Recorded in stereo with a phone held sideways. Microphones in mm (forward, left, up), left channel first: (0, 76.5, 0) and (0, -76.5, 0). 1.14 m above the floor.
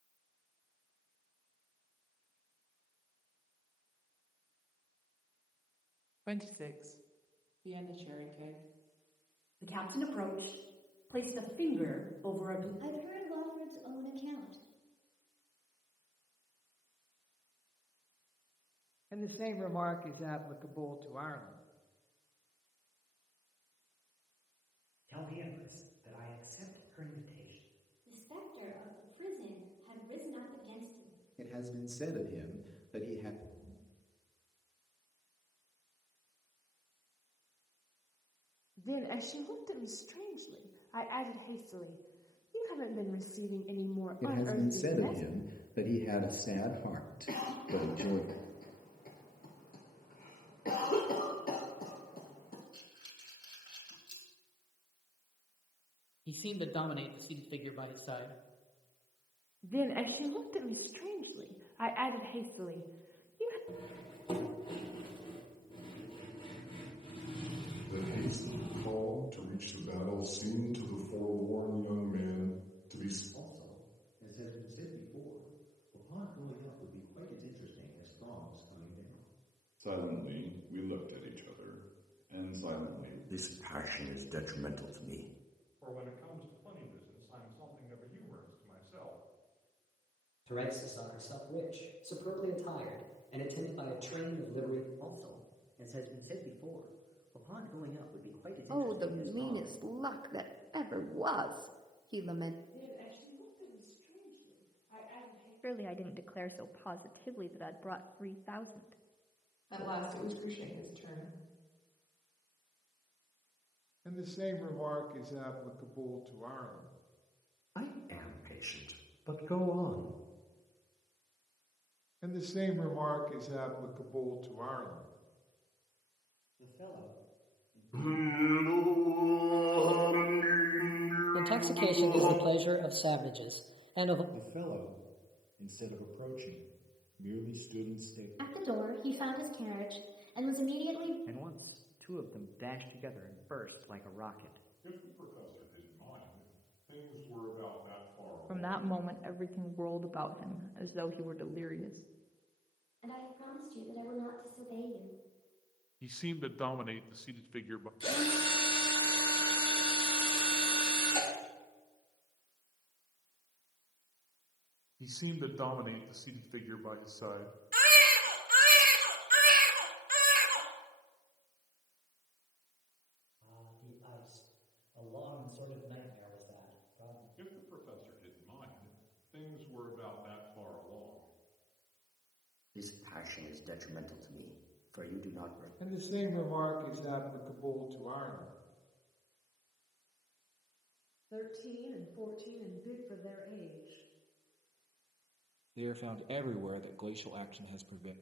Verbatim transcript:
Twenty-six. Vienna cherry cake. The captain approached, placed a finger over a... I've heard of Alfred's own account. And the same remark is applicable to Ireland. Tell the Empress that I accept her invitation. The spectre of the prison had risen up against him. It has been said of him that he had... Then, as she looked at me strangely, I added hastily, "You haven't been receiving any more unearthly It has been said of him that he had a sad heart, but enjoyed it." He seemed to dominate the seated figure by his side. Then, as she looked at me strangely, I added hastily, "You have..." The hastened call to reach the battle seemed to the forewarned young man to be also, as has been said before, the plot going up would be quite as interesting as thongs coming down. Silently, we looked at each other, and silently... This passion is detrimental to me. For when it comes to funny business, I'm something of a humorist myself. Teresa saw herself rich, superbly attired, and attended by a train of livery also, as has been said before. Upon going up would be quite as Oh, the meanest luck that ever was, he lamented. Surely I didn't declare so positively that I'd brought three thousand. At last it was Cruikshank's turn. And the same remark is applicable to Ireland. I am patient, but go on. And the same remark is applicable to Ireland. The fellow. Intoxication is the pleasure of savages, and of... The fellow, instead of approaching, merely stood and stared. At the door, he found his carriage, and was immediately... And once, two of them dashed together and burst like a rocket. If the professor didn't mind, things were about that far away. From that moment, everything whirled about him, as though he were delirious. And I have promised you that I will not disobey you. He seemed to dominate the seated figure. But he seemed to dominate the seated figure by his side. Ah, uh, he iced. A long sort of nightmare was that. God. If the professor didn't mind, things were about that far along. This passion is detrimental to me. For you do not... And the same remark is applicable to Ireland. Thirteen and fourteen and big for their age. They are found everywhere that glacial action has prevailed.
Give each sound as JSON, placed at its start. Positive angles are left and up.
{"t": 6.3, "sound": "a woman speaking", "side_deg": 5, "distance_m": 0.6}
{"t": 9.6, "sound": "a woman speaking", "side_deg": 15, "distance_m": 2.5}
{"t": 12.8, "sound": "a woman speaking", "side_deg": -50, "distance_m": 3.0}
{"t": 19.1, "sound": "a man speaking", "side_deg": 10, "distance_m": 0.9}
{"t": 25.1, "sound": "a man speaking", "side_deg": -15, "distance_m": 4.5}
{"t": 28.1, "sound": "a woman speaking", "side_deg": -35, "distance_m": 4.0}
{"t": 31.4, "sound": "a man speaking", "side_deg": 0, "distance_m": 1.7}
{"t": 33.4, "sound": "a splash", "side_deg": -60, "distance_m": 1.3}
{"t": 38.8, "sound": "a woman speaking", "side_deg": 20, "distance_m": 1.0}
{"t": 44.2, "sound": "a man speaking", "side_deg": 75, "distance_m": 1.1}
{"t": 47.3, "sound": "a cough", "side_deg": 75, "distance_m": 1.2}
{"t": 52.7, "sound": "breathing", "side_deg": -30, "distance_m": 3.5}
{"t": 56.3, "sound": "a man speaking", "side_deg": 40, "distance_m": 0.9}
{"t": 59.6, "sound": "a woman speaking", "side_deg": -10, "distance_m": 1.0}
{"t": 63.7, "sound": "cutlery clinking", "side_deg": 35, "distance_m": 2.5}
{"t": 67.9, "sound": "a man speaking", "side_deg": 80, "distance_m": 3.5}
{"t": 73.3, "sound": "a man speaking", "side_deg": 50, "distance_m": 3.5}
{"t": 79.8, "sound": "a man speaking", "side_deg": -60, "distance_m": 1.3}
{"t": 83.3, "sound": "a man speaking", "side_deg": -20, "distance_m": 1.2}
{"t": 85.8, "sound": "a man speaking", "side_deg": -15, "distance_m": 4.0}
{"t": 90.5, "sound": "a man speaking", "side_deg": 50, "distance_m": 4.0}
{"t": 95.0, "sound": "a man speaking", "side_deg": -15, "distance_m": 1.6}
{"t": 98.7, "sound": "a woman speaking", "side_deg": -30, "distance_m": 0.7}
{"t": 102.6, "sound": "a woman speaking", "side_deg": 70, "distance_m": 5.0}
{"t": 105.6, "sound": "a woman speaking", "side_deg": 10, "distance_m": 0.7}
{"t": 109.7, "sound": "a woman speaking", "side_deg": 35, "distance_m": 3.5}
{"t": 114.0, "sound": "a man speaking", "side_deg": 5, "distance_m": 1.2}
{"t": 117.8, "sound": "a man speaking", "side_deg": 20, "distance_m": 1.8}
{"t": 122.2, "sound": "a man speaking", "side_deg": 5, "distance_m": 1.5}
{"t": 126.6, "sound": "a man speaking", "side_deg": 55, "distance_m": 2.5}
{"t": 127.9, "sound": "singing", "side_deg": 30, "distance_m": 1.6}
{"t": 131.3, "sound": "a man speaking", "side_deg": -40, "distance_m": 0.6}
{"t": 134.3, "sound": "a man speaking", "side_deg": -60, "distance_m": 1.4}
{"t": 138.4, "sound": "a woman speaking", "side_deg": -30, "distance_m": 1.7}
{"t": 141.3, "sound": "a man speaking", "side_deg": -10, "distance_m": 0.6}
{"t": 144.8, "sound": "a man speaking", "side_deg": 30, "distance_m": 5.0}
{"t": 148.5, "sound": "a woman speaking", "side_deg": -10, "distance_m": 0.7}
{"t": 153.0, "sound": "a woman speaking", "side_deg": 45, "distance_m": 4.5}
{"t": 156.0, "sound": "a man speaking", "side_deg": 5, "distance_m": 0.5}
{"t": 158.0, "sound": "a drill", "side_deg": 35, "distance_m": 1.7}
{"t": 165.0, "sound": "a man speaking", "side_deg": -25, "distance_m": 0.8}
{"t": 167.7, "sound": "a baby crying", "side_deg": -70, "distance_m": 1.0}
{"t": 173.4, "sound": "a man speaking", "side_deg": -45, "distance_m": 4.0}
{"t": 177.4, "sound": "a man speaking", "side_deg": 5, "distance_m": 3.0}
{"t": 182.8, "sound": "a man speaking", "side_deg": -25, "distance_m": 1.5}
{"t": 185.8, "sound": "a man speaking", "side_deg": 40, "distance_m": 1.7}
{"t": 191.3, "sound": "a woman speaking", "side_deg": 25, "distance_m": 1.4}
{"t": 195.8, "sound": "a man speaking", "side_deg": -40, "distance_m": 0.6}